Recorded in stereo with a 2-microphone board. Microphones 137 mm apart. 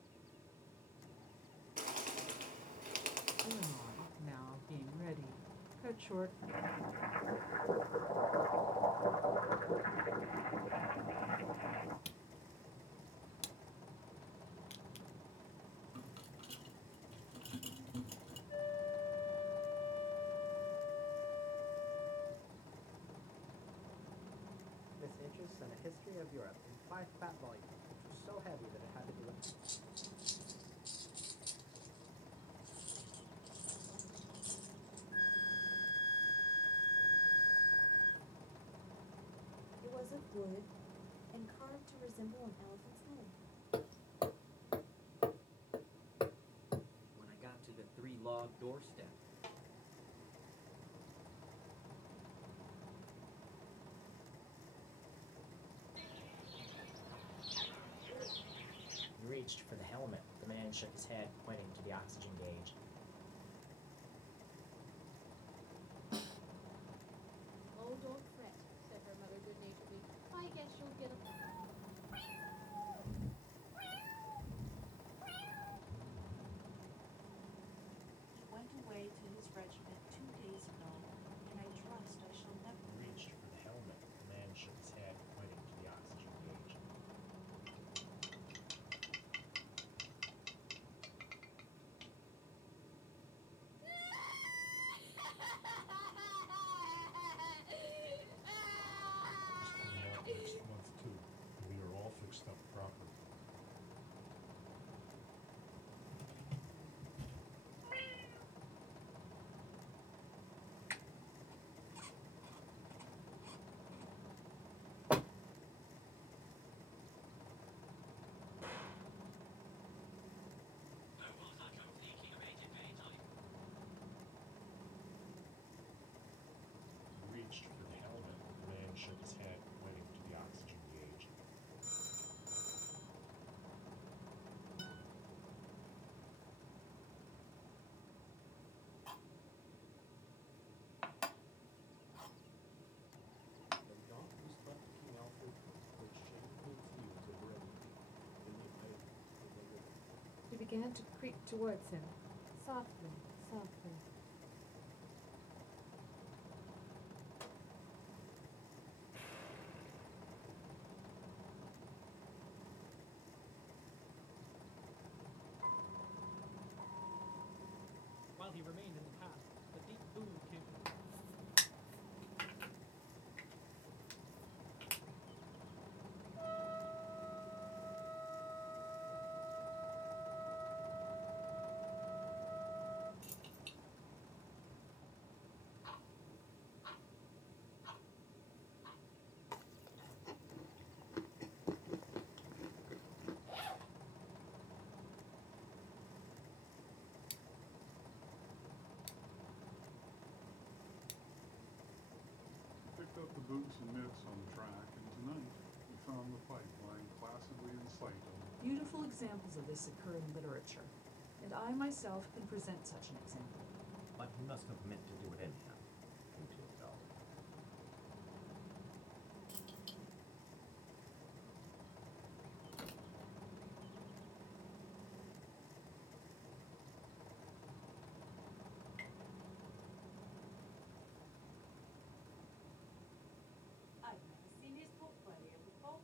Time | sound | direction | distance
1.8 | a bird | 75° right (ahead or behind) | 0.8 m
3.4 | a woman speaking | 10° right (ahead or behind) | 1.0 m
6.4 | boiling | 55° left (ahead or behind) | 1.4 m
12.1 | a camera shutter | 50° left (ahead or behind) | 0.5 m
15.9 | a rattle | 50° right (ahead or behind) | 0.8 m
18.5 | a flute | 45° left (ahead or behind) | 1.1 m
25.0 | a man speaking | 20° right (ahead or behind) | 0.8 m
29.4 | a dropped coin | 35° left (ahead or behind) | 1.1 m
35.1 | a flute | 30° left (ahead or behind) | 1.0 m
39.8 | a woman speaking | 25° left (ahead or behind) | 1.4 m
43.7 | hammering | 40° left (ahead or behind) | 0.8 m
47.2 | a man speaking | 15° right (ahead or behind) | 0.8 m
49.4 | a snare drum | 60° left (ahead or behind) | 1.0 m
56.0 | footsteps | 65° right (ahead or behind) | 1.1 m
59.2 | a man speaking | 25° left (ahead or behind) | 1.0 m
66.1 | a snare drum | 30° right (ahead or behind) | 1.3 m
67.8 | a woman speaking | 25° right (ahead or behind) | 1.0 m
71.2 | a cat meowing | 15° left (ahead or behind) | 1.9 m
75.9 | a phone buzzing | 50° left (ahead or behind) | 2 m
78.3 | a woman speaking | 10° right (ahead or behind) | 2.0 m
82.8 | a man speaking | 45° left (ahead or behind) | 2 m
87.7 | cutlery clinking | 5° right (ahead or behind) | 1.1 m
93.8 | crying | 30° right (ahead or behind) | 0.7 m
99.6 | a man speaking | 50° left (ahead or behind) | 2.5 m
105.8 | a cupboard door | 50° right (ahead or behind) | 1.4 m
107.8 | a cat meowing | 75° right (ahead or behind) | 0.9 m
110.9 | a squeak | 20° right (ahead or behind) | 0.7 m
115.1 | a door slam | 10° right (ahead or behind) | 0.5 m
118.6 | a gunshot | 15° right (ahead or behind) | 0.6 m
121.2 | whispering | 35° left (ahead or behind) | 0.9 m
127.2 | a man speaking | 60° right (ahead or behind) | 1.7 m
131.8 | a phone ringing | 20° right (ahead or behind) | 1.2 m
134.8 | a guitar | 60° left (ahead or behind) | 2.5 m
139.1 | cutlery clinking | 5° left (ahead or behind) | 1.0 m
143.9 | a man speaking | 35° left (ahead or behind) | 1.0 m
150.5 | a woman speaking | 20° left (ahead or behind) | 0.8 m
157.4 | a microwave | 15° left (ahead or behind) | 1.2 m
159.1 | an explosion | 10° left (ahead or behind) | 1.0 m
165.6 | a piano | 80° right | 0.5 m
168.4 | a man speaking | 5° left (ahead or behind) | 0.9 m
170.8 | a crack | 10° left (ahead or behind) | 1.3 m
176.4 | a trumpet | 25° left (ahead or behind) | 0.7 m
183.2 | keys jangling | 60° right (ahead or behind) | 1.5 m
185.8 | ticking | 25° left (ahead or behind) | 1.1 m
189.5 | chewing | 25° left (ahead or behind) | 0.6 m
193.5 | a zipper | 10° left (ahead or behind) | 1.6 m
197.3 | scissors | 40° left (ahead or behind) | 0.6 m
202.8 | a man speaking | 25° right (ahead or behind) | 1.5 m
208.6 | a woman speaking | 20° right (ahead or behind) | 0.8 m
214.2 | a man speaking | 15° right (ahead or behind) | 1.5 m
219.5 | keys jangling | 70° right (ahead or behind) | 1.7 m
222.7 | tearing paper | 10° left (ahead or behind) | 0.9 m
229.0 | tapping | 10° left (ahead or behind) | 1.7 m
234.0 | a woman speaking | 15° right (ahead or behind) | 1.9 m